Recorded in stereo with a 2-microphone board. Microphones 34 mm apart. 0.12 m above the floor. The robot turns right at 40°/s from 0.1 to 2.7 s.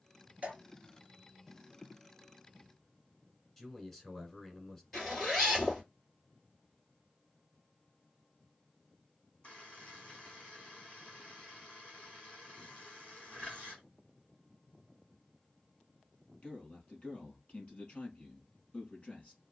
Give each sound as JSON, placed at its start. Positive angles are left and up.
{"t": 0.4, "sound": "dripping", "side_deg": -45, "distance_m": 1.6}
{"t": 3.6, "sound": "a man speaking", "side_deg": 15, "distance_m": 1.2}
{"t": 4.9, "sound": "a zipper", "side_deg": 10, "distance_m": 3.0}
{"t": 9.4, "sound": "a buzzer", "side_deg": 35, "distance_m": 2.5}
{"t": 16.4, "sound": "a man speaking", "side_deg": 35, "distance_m": 2.5}